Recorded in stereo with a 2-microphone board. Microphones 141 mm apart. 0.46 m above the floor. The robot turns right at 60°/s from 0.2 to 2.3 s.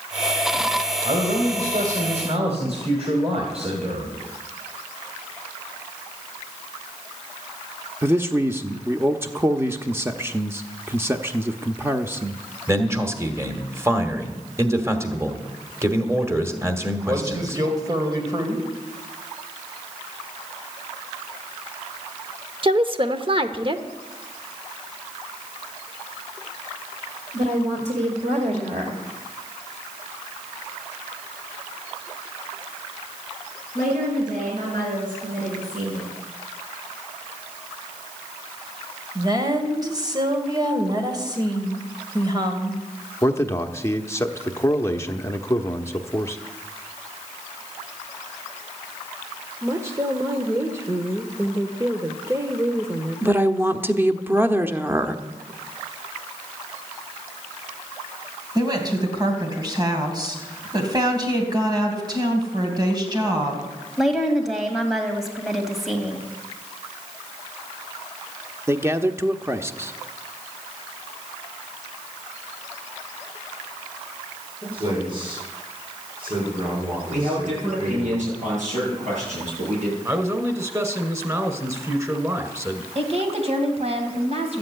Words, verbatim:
I was only discussing Miss Mallison's future life, said Durham. For this reason, we ought to call these conceptions conceptions of comparison. Then Trotsky again, fiery, indefatigable, giving orders, answering questions. Was his guilt thoroughly proved? Shall we swim or fly, Peter? But I want to be a brother to her. Later in the day, my mother was permitted to see me. Then to Sylvia let us sing, we hum. Orthodoxy accepts the correlation and equivalence of forces. Much they'll mind me truly when they feel the gay wings on their... But I want to be a brother to her. They went to the carpenter's house, but found he had gone out of town for a day's job. Later in the day, my mother was permitted to see me. They gathered to a crisis. Place. We held different opinions on certain questions, but we did. I was only discussing Miss Mallison's future life, said. It gave the German plan with a master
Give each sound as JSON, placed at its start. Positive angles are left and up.
{"t": 1.0, "sound": "a man speaking", "azimuth_deg": -135, "distance_m": 3.0}
{"t": 8.0, "sound": "a man speaking", "side_deg": -20, "distance_m": 0.7}
{"t": 12.7, "sound": "a man speaking", "side_deg": -20, "distance_m": 1.6}
{"t": 17.1, "sound": "a man speaking", "side_deg": -30, "distance_m": 2.5}
{"t": 22.6, "sound": "a woman speaking", "side_deg": -40, "distance_m": 1.0}
{"t": 27.3, "sound": "a woman speaking", "side_deg": -55, "distance_m": 1.9}
{"t": 33.8, "sound": "a woman speaking", "side_deg": -70, "distance_m": 6.5}
{"t": 39.1, "sound": "a woman speaking", "side_deg": -30, "distance_m": 2.5}
{"t": 43.2, "sound": "a man speaking", "side_deg": 20, "distance_m": 0.9}
{"t": 49.6, "sound": "a woman speaking", "side_deg": -20, "distance_m": 1.2}
{"t": 53.2, "sound": "a woman speaking", "side_deg": -15, "distance_m": 0.8}
{"t": 58.5, "sound": "a woman speaking", "side_deg": -30, "distance_m": 3.0}
{"t": 64.0, "sound": "a woman speaking", "side_deg": 0, "distance_m": 2.5}
{"t": 68.7, "sound": "a man speaking", "side_deg": -20, "distance_m": 0.7}
{"t": 74.6, "sound": "a man speaking", "side_deg": -35, "distance_m": 8.0}
{"t": 77.1, "sound": "a man speaking", "side_deg": -55, "distance_m": 9.5}
{"t": 80.0, "sound": "a man speaking", "side_deg": -20, "distance_m": 1.8}
{"t": 83.0, "sound": "a woman speaking", "side_deg": -50, "distance_m": 3.0}